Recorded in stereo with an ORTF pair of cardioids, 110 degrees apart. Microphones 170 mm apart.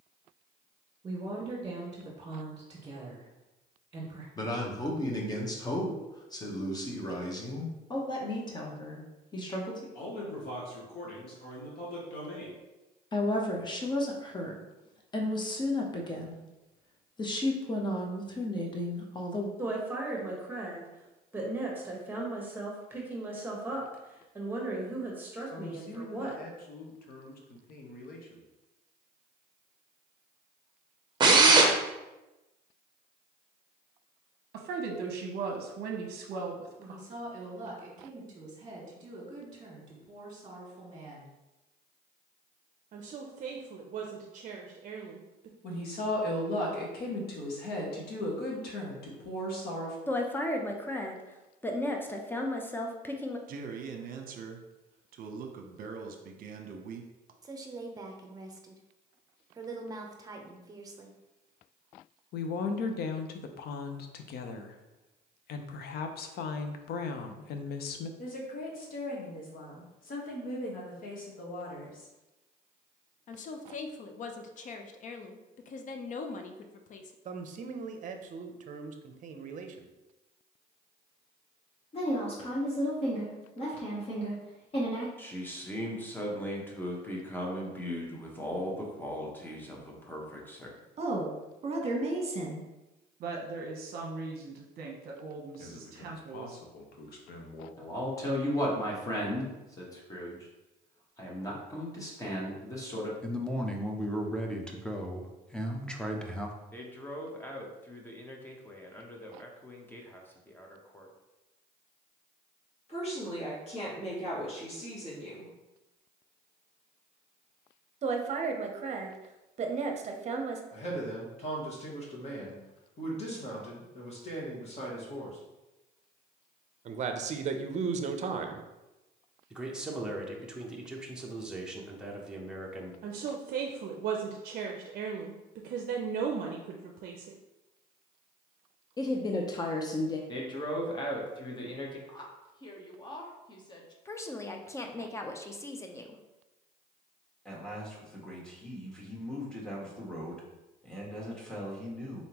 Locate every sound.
1.0 s a woman speaking: 25° right, 1.7 m
4.3 s a man speaking: 25° left, 1.1 m
7.9 s a woman speaking: 25° left, 1.0 m
9.9 s a man speaking: 60° left, 1.8 m
13.1 s a woman speaking: 25° left, 0.8 m
19.6 s a woman speaking: 10° right, 1.4 m
25.5 s a man speaking: 60° left, 1.0 m
31.2 s a drill: 25° right, 0.8 m
34.5 s a woman speaking: 65° right, 0.7 m
36.8 s a woman speaking: 25° right, 1.7 m
42.9 s a woman speaking: 50° right, 0.6 m
45.6 s a woman speaking: 65° left, 1.7 m
50.1 s a woman speaking: 10° left, 0.6 m
53.5 s a man speaking: 60° right, 0.8 m
57.4 s a woman speaking: 20° right, 0.8 m
62.3 s a woman speaking: 65° left, 0.6 m
68.2 s a woman speaking: 55° left, 1.5 m
73.3 s a woman speaking: 50° left, 0.6 m
77.2 s a man speaking: 50° right, 0.6 m
81.9 s a woman speaking: 35° left, 1.1 m
85.2 s a man speaking: 10° left, 1.1 m
91.0 s a woman speaking: 35° right, 1.1 m
93.2 s a woman speaking: 65° right, 0.7 m
95.6 s a man speaking: 65° left, 1.0 m
97.8 s a man speaking: 20° left, 1.2 m
103.2 s a man speaking: 5° left, 0.7 m
106.7 s a man speaking: 10° left, 0.9 m
112.9 s a woman speaking: 40° left, 2 m
118.0 s a woman speaking: 40° right, 0.8 m
120.7 s a man speaking: 40° left, 1.7 m
126.8 s a man speaking: 45° right, 0.6 m
129.5 s a man speaking: 5° right, 0.8 m
133.0 s a woman speaking: 60° right, 0.5 m
139.0 s a woman speaking: 25° left, 0.5 m
140.3 s a man speaking: 30° left, 1.0 m
142.1 s a woman speaking: 25° left, 1.0 m
144.1 s a woman speaking: 15° left, 0.6 m
147.4 s a man speaking: 5° left, 1.5 m